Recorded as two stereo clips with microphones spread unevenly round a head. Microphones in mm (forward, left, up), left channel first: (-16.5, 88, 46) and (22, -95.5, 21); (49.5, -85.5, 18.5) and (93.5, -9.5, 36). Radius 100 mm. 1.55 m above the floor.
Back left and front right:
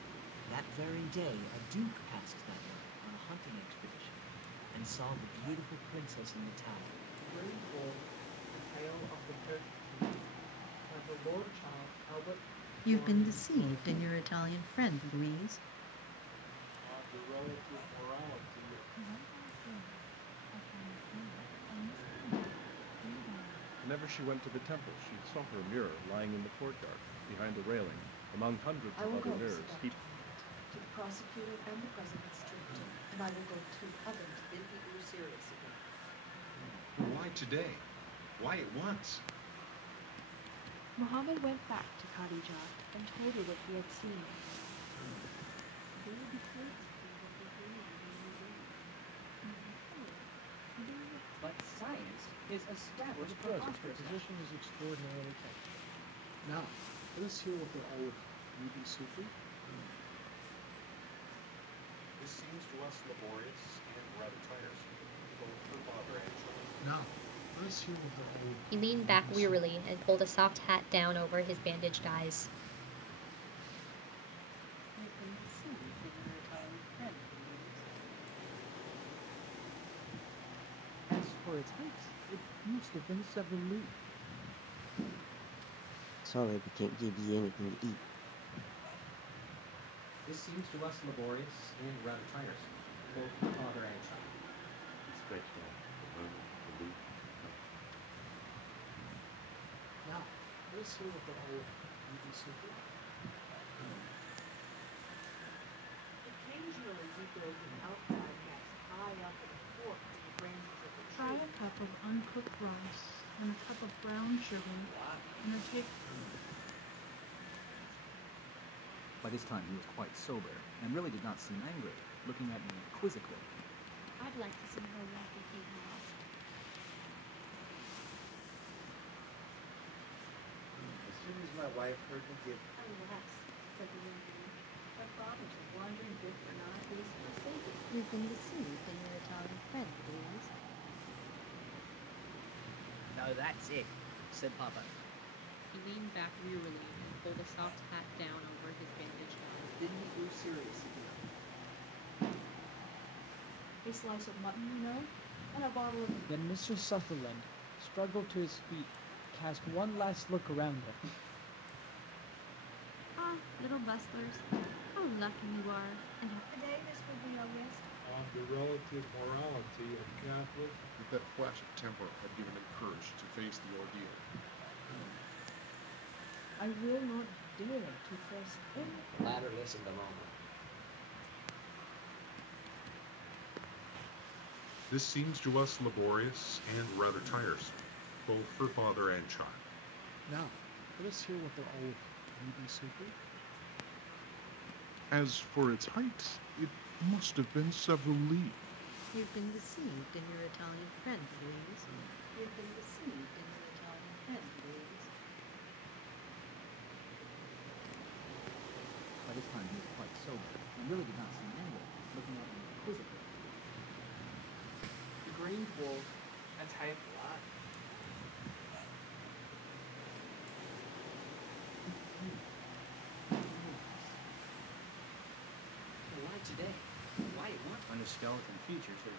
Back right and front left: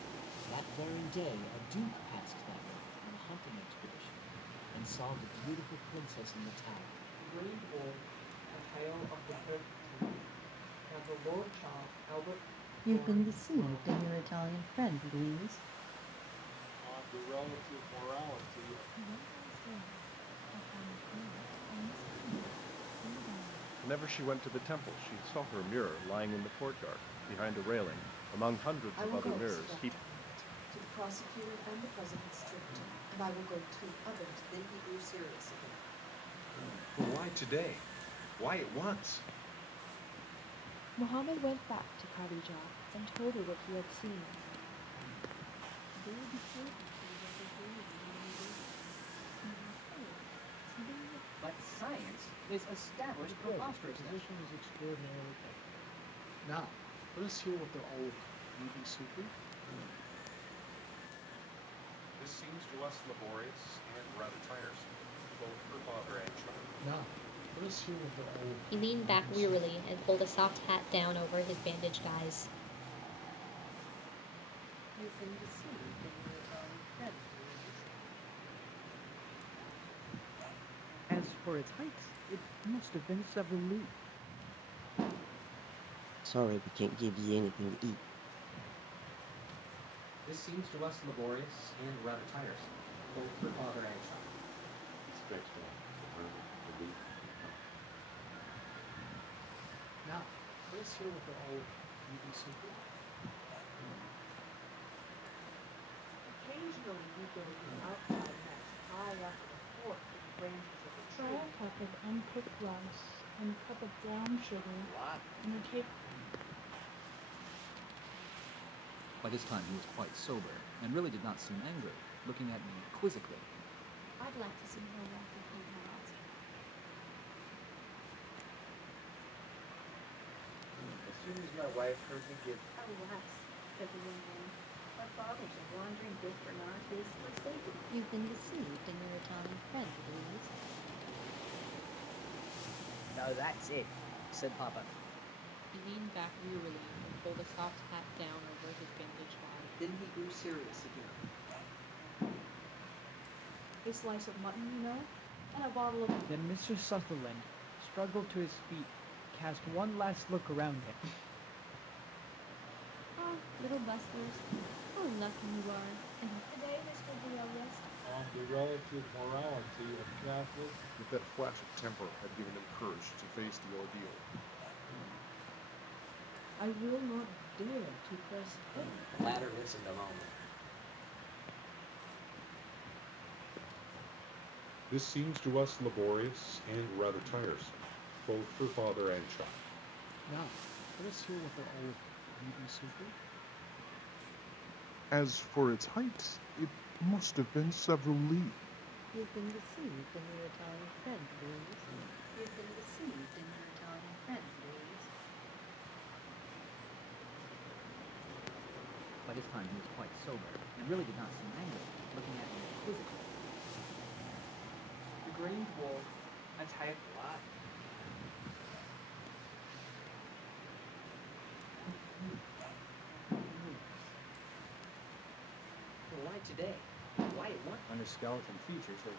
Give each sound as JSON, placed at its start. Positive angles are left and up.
{"t": 0.5, "sound": "a man speaking", "azimuth_deg": -100, "distance_m": 1.6}
{"t": 7.2, "sound": "a woman speaking", "azimuth_deg": 35, "distance_m": 2.5}
{"t": 12.8, "sound": "a woman speaking", "azimuth_deg": 135, "distance_m": 0.8}
{"t": 16.8, "sound": "a man speaking", "azimuth_deg": -30, "distance_m": 3.5}
{"t": 18.9, "sound": "a woman speaking", "azimuth_deg": 0, "distance_m": 9.0}
{"t": 23.8, "sound": "a man speaking", "azimuth_deg": -45, "distance_m": 0.7}
{"t": 29.0, "sound": "a woman speaking", "azimuth_deg": 10, "distance_m": 5.0}
{"t": 34.5, "sound": "a woman speaking", "azimuth_deg": 5, "distance_m": 5.0}
{"t": 37.0, "sound": "a man speaking", "azimuth_deg": -55, "distance_m": 2.5}
{"t": 41.0, "sound": "a woman speaking", "azimuth_deg": -85, "distance_m": 1.2}
{"t": 46.0, "sound": "a woman speaking", "azimuth_deg": -55, "distance_m": 2.5}
{"t": 51.4, "sound": "a man speaking", "azimuth_deg": -5, "distance_m": 8.0}
{"t": 53.2, "sound": "a man speaking", "azimuth_deg": -145, "distance_m": 0.8}
{"t": 56.4, "sound": "a man speaking", "azimuth_deg": -35, "distance_m": 3.0}
{"t": 62.2, "sound": "a man speaking", "azimuth_deg": -15, "distance_m": 8.5}
{"t": 66.8, "sound": "a man speaking", "azimuth_deg": 85, "distance_m": 1.8}
{"t": 68.7, "sound": "a woman speaking", "azimuth_deg": -125, "distance_m": 0.9}
{"t": 75.0, "sound": "a woman speaking", "azimuth_deg": -10, "distance_m": 9.5}
{"t": 81.1, "sound": "a man speaking", "azimuth_deg": 0, "distance_m": 0.6}
{"t": 86.2, "sound": "a man speaking", "azimuth_deg": 30, "distance_m": 0.5}
{"t": 90.3, "sound": "a man speaking", "azimuth_deg": 30, "distance_m": 3.0}
{"t": 95.1, "sound": "a man speaking", "azimuth_deg": 25, "distance_m": 3.0}
{"t": 100.0, "sound": "a man speaking", "azimuth_deg": -10, "distance_m": 4.0}
{"t": 106.2, "sound": "a woman speaking", "azimuth_deg": 0, "distance_m": 6.0}
{"t": 111.2, "sound": "a woman speaking", "azimuth_deg": 85, "distance_m": 1.6}
{"t": 114.8, "sound": "a man speaking", "azimuth_deg": -30, "distance_m": 5.0}
{"t": 119.2, "sound": "a man speaking", "azimuth_deg": 25, "distance_m": 0.8}
{"t": 124.2, "sound": "a woman speaking", "azimuth_deg": 10, "distance_m": 3.0}
{"t": 131.0, "sound": "a man speaking", "azimuth_deg": -5, "distance_m": 8.0}
{"t": 132.8, "sound": "a woman speaking", "azimuth_deg": -5, "distance_m": 7.0}
{"t": 137.9, "sound": "a woman speaking", "azimuth_deg": 30, "distance_m": 0.9}
{"t": 143.2, "sound": "a man speaking", "azimuth_deg": -70, "distance_m": 0.9}
{"t": 145.7, "sound": "a woman speaking", "azimuth_deg": 75, "distance_m": 0.9}
{"t": 149.8, "sound": "a woman speaking", "azimuth_deg": -30, "distance_m": 4.0}
{"t": 153.8, "sound": "a woman speaking", "azimuth_deg": 35, "distance_m": 2.5}
{"t": 156.3, "sound": "a man speaking", "azimuth_deg": 75, "distance_m": 0.5}
{"t": 161.0, "sound": "a snare drum", "azimuth_deg": -30, "distance_m": 6.5}
{"t": 163.2, "sound": "a woman speaking", "azimuth_deg": 85, "distance_m": 0.7}
{"t": 166.5, "sound": "a woman speaking", "azimuth_deg": -105, "distance_m": 2.5}
{"t": 168.0, "sound": "a man speaking", "azimuth_deg": 60, "distance_m": 2.0}
{"t": 171.0, "sound": "a man speaking", "azimuth_deg": -60, "distance_m": 1.4}
{"t": 176.6, "sound": "a woman speaking", "azimuth_deg": 35, "distance_m": 2.0}
{"t": 179.1, "sound": "a man speaking", "azimuth_deg": -10, "distance_m": 4.0}
{"t": 184.9, "sound": "a man speaking", "azimuth_deg": 95, "distance_m": 1.0}
{"t": 190.3, "sound": "a man speaking", "azimuth_deg": -125, "distance_m": 0.5}
{"t": 195.1, "sound": "a man speaking", "azimuth_deg": -60, "distance_m": 0.5}
{"t": 199.1, "sound": "a woman speaking", "azimuth_deg": 130, "distance_m": 0.6}
{"t": 202.3, "sound": "a woman speaking", "azimuth_deg": -15, "distance_m": 5.0}
{"t": 209.3, "sound": "a man speaking", "azimuth_deg": -5, "distance_m": 1.1}
{"t": 215.3, "sound": "a woman speaking", "azimuth_deg": 0, "distance_m": 3.5}
{"t": 217.0, "sound": "a man speaking", "azimuth_deg": -25, "distance_m": 5.5}
{"t": 221.8, "sound": "a man speaking", "azimuth_deg": 55, "distance_m": 1.7}
{"t": 226.1, "sound": "a man speaking", "azimuth_deg": -5, "distance_m": 7.5}
{"t": 227.9, "sound": "a man speaking", "azimuth_deg": -65, "distance_m": 1.6}